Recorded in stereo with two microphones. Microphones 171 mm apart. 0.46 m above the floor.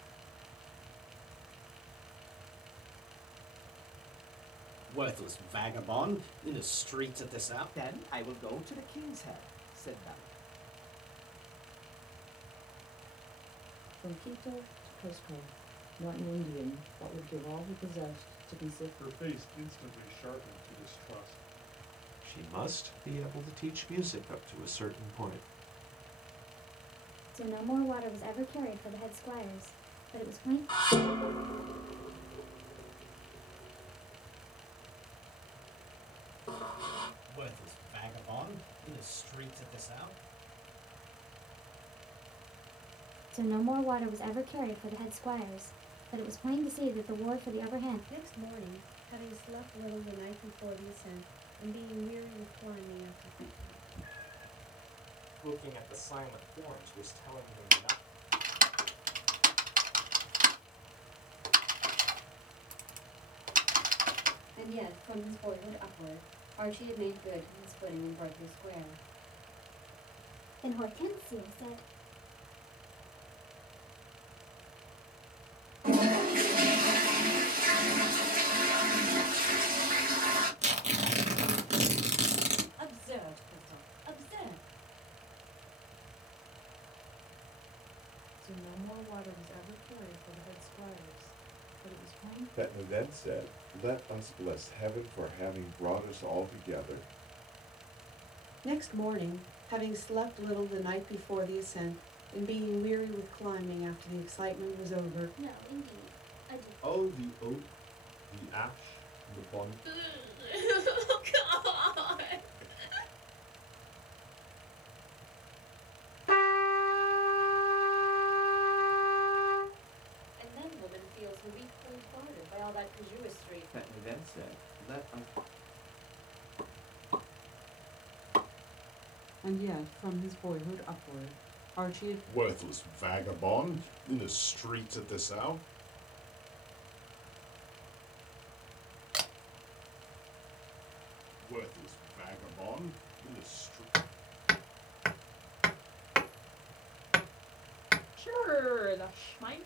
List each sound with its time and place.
4.9 s a man speaking: 30° right (ahead or behind), 0.8 m
7.8 s a man speaking: 20° left (ahead or behind), 0.8 m
14.0 s a woman speaking: 20° left (ahead or behind), 0.9 m
19.0 s a man speaking: 25° left (ahead or behind), 1.0 m
22.2 s a man speaking: 10° right (ahead or behind), 1.0 m
27.3 s a woman speaking: 30° left (ahead or behind), 1.1 m
30.7 s dishes clattering: 25° left (ahead or behind), 0.7 m
37.3 s a man speaking: 40° right (ahead or behind), 2.5 m
43.3 s a woman speaking: 25° right (ahead or behind), 0.9 m
48.1 s a woman speaking: 60° right (ahead or behind), 1.9 m
53.4 s a cat meowing: 75° left (ahead or behind), 0.8 m
55.4 s a man speaking: 20° left (ahead or behind), 1.5 m
57.7 s typing on a keyboard: 50° right (ahead or behind), 0.5 m
64.6 s a woman speaking: 40° right (ahead or behind), 2 m
70.6 s a woman speaking: 30° left (ahead or behind), 1.4 m
75.8 s a toilet flushing: 55° right (ahead or behind), 1.0 m
80.6 s tearing paper: 40° right (ahead or behind), 0.7 m
82.8 s a woman speaking: 40° right (ahead or behind), 2.5 m
88.4 s a woman speaking: 20° left (ahead or behind), 1.1 m
92.6 s a man speaking: 45° right (ahead or behind), 1.9 m
98.6 s a woman speaking: 35° right (ahead or behind), 1.7 m
105.4 s a woman speaking: 60° right (ahead or behind), 1.6 m
106.8 s a man speaking: 40° left (ahead or behind), 1.6 m
109.8 s crying: 75° right (ahead or behind), 1.5 m
116.3 s a trumpet: 60° left (ahead or behind), 0.8 m
120.4 s a woman speaking: 50° right (ahead or behind), 1.9 m
123.7 s a man speaking: 5° left (ahead or behind), 1.0 m
125.4 s a pop: 70° right (ahead or behind), 1.1 m
129.4 s a woman speaking: 20° left (ahead or behind), 0.8 m
132.3 s a man speaking: 35° left (ahead or behind), 0.9 m
139.1 s a camera shutter: 5° right (ahead or behind), 0.6 m
141.4 s a man speaking: 5° right (ahead or behind), 0.9 m
143.9 s hammering: 5° left (ahead or behind), 1.0 m
148.2 s a woman speaking: 20° left (ahead or behind), 1.3 m